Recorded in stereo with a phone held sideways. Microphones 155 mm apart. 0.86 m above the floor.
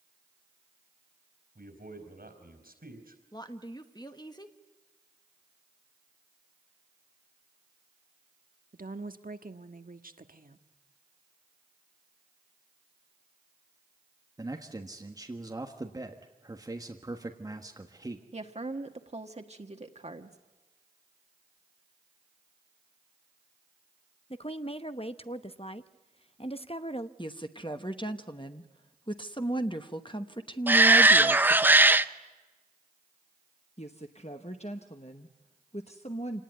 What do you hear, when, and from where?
1.6 s a man speaking: 80° right, 4.5 m
3.3 s a woman speaking: 25° left (ahead or behind), 1.2 m
8.7 s a woman speaking: 70° right (ahead or behind), 1.3 m
14.4 s a man speaking: 25° right (ahead or behind), 1.5 m
18.3 s a woman speaking: 45° right (ahead or behind), 1.3 m
24.3 s a woman speaking: 40° left (ahead or behind), 0.9 m
27.2 s a woman speaking: 30° left (ahead or behind), 1.0 m
30.7 s a shout: 15° right (ahead or behind), 0.8 m
33.8 s a woman speaking: 45° left (ahead or behind), 1.1 m